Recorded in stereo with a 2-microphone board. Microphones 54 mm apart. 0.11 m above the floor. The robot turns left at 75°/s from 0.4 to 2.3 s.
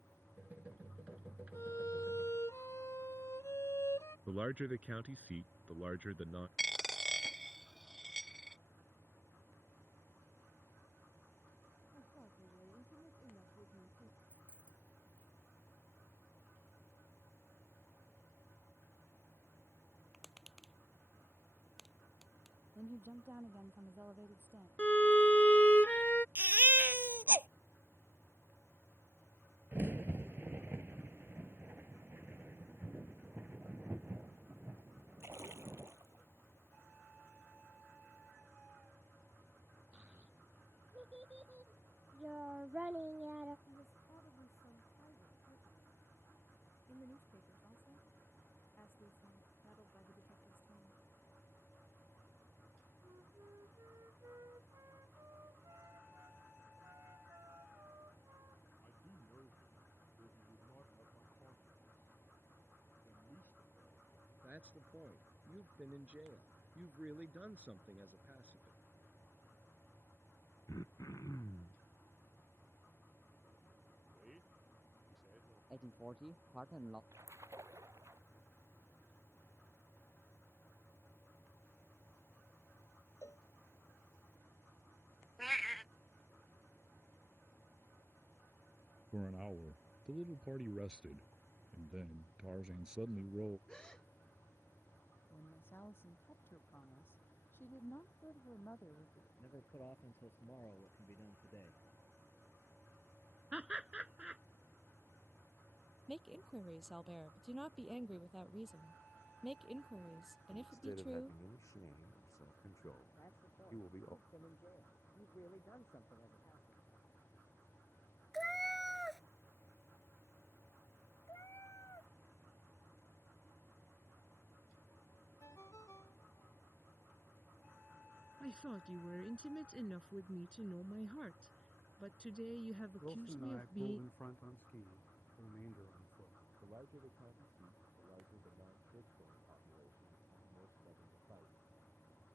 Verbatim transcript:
The larger the county seat, the larger the non- Then he jumped down again from his elevated stand. You're running out of this probably some in the newspapers also. Asked Lucian, rattled by the detective's tone. I do know that he would not have my confidence. At least of all. That's the point. You've been in jail. You've really done something as a pacifist. eighteen forty, parking lot. For an hour, the little party rested, and then Tarzan suddenly rolled. When Miss Allison kept her promise, she did not go to her mother with it. Never put off until tomorrow what can be done today. Make inquiries, Albert, but do not be angry without reason. Make inquiries, and if it be true... Instead of having any shame and self-control, you will be open in jail. You've really done something as a pacifist. I thought you were intimate enough with me to know my heart, but today you have accused me of being... in front on ski, the remainder on foot. The larger the county seat, the larger the non-fiscal population, the more stubborn the fight.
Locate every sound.
1.5 s a violin: 125° left; by 4.2 s 70° left
4.3 s a man speaking: 25° right (ahead or behind)
6.6 s a dropped coin: 10° left (ahead or behind)
11.9 s a woman speaking: 35° left (ahead or behind)
14.2 s keys jangling: 20° right (ahead or behind)
20.1 s tapping: 5° left (ahead or behind)
22.8 s a woman speaking: 40° right (ahead or behind)
24.8 s a violin: 30° left (ahead or behind)
26.4 s a baby crying: 40° right (ahead or behind)
29.7 s a crack: 45° right (ahead or behind)
35.2 s a splash: 55° right (ahead or behind)
39.9 s a child speaking: 25° right (ahead or behind)
43.7 s a woman speaking: 75° left (ahead or behind)
46.9 s a woman speaking: 45° left (ahead or behind)
53.0 s a flute: 75° right (ahead or behind)
58.8 s a man speaking: 40° left (ahead or behind)
64.4 s a man speaking: 25° right (ahead or behind)
70.7 s throat clearing: 75° left (ahead or behind)
74.1 s a man speaking: 5° right (ahead or behind)
75.7 s a man speaking: 15° right (ahead or behind)
77.1 s a splash: 65° right (ahead or behind)
83.2 s a cowbell: 65° left (ahead or behind)
85.4 s a cat meowing: centre (ahead or behind)
89.1 s a man speaking: 15° right (ahead or behind)
93.7 s a gasp: 15° left (ahead or behind)
95.3 s a woman speaking: 45° left (ahead or behind)
99.4 s a man speaking: 50° left (ahead or behind)
103.5 s laughter: 25° right (ahead or behind)
106.1 s a woman speaking: 5° right (ahead or behind)
110.5 s a man speaking: 75° left (ahead or behind)
113.2 s a man speaking: 55° left (ahead or behind)
118.3 s a cat meowing: centre (ahead or behind)
121.3 s a cat meowing: 70° left (ahead or behind)
125.4 s a ringtone: 70° left (ahead or behind)
128.4 s a woman speaking: 20° left (ahead or behind)
133.0 s a man speaking: 35° left (ahead or behind)
136.6 s a man speaking: 65° right (ahead or behind)